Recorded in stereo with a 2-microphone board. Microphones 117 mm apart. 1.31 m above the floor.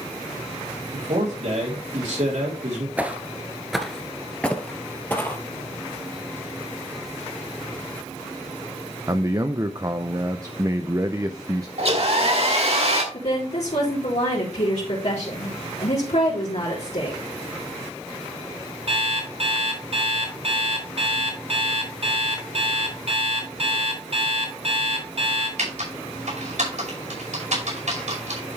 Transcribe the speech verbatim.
The fourth day, he set up his and the younger comrades made ready a feast. But then this wasn't the line of Peter's profession, and his pride was not at stake.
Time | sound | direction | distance
0.9 | a man speaking | 85° right | 3.5 m
3.0 | footsteps | 15° right (ahead or behind) | 1.3 m
9.1 | a man speaking | 30° right (ahead or behind) | 0.6 m
11.8 | a hair dryer | 60° right (ahead or behind) | 1.7 m
13.1 | a woman speaking | 75° left (ahead or behind) | 3.5 m
18.9 | an alarm clock | 60° right (ahead or behind) | 3.5 m
25.6 | typing on a keyboard | 90° right | 5.5 m